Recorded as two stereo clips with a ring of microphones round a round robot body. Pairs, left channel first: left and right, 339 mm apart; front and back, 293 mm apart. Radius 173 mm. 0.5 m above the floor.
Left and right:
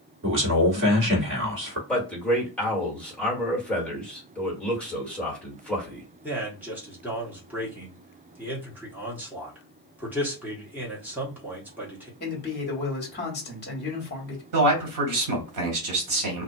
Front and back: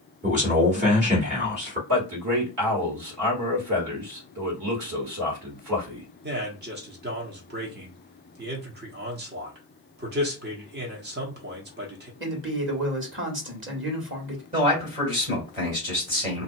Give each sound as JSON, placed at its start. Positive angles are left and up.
{"t": 0.2, "sound": "a man speaking", "azimuth_deg": -125, "distance_m": 1.7}
{"t": 1.9, "sound": "a man speaking", "azimuth_deg": 175, "distance_m": 2.0}
{"t": 6.2, "sound": "a man speaking", "azimuth_deg": -170, "distance_m": 1.1}
{"t": 12.2, "sound": "a man speaking", "azimuth_deg": 145, "distance_m": 1.6}
{"t": 14.5, "sound": "a man speaking", "azimuth_deg": -115, "distance_m": 1.8}